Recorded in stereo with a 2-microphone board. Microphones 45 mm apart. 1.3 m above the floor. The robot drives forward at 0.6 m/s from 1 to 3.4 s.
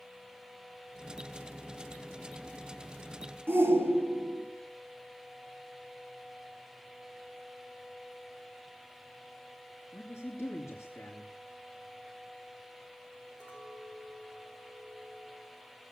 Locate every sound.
3.5 s a shout: 50° right (ahead or behind), 4 m
9.9 s a man speaking: 80° left, 2 m
13.4 s a clink: 25° right (ahead or behind), 4 m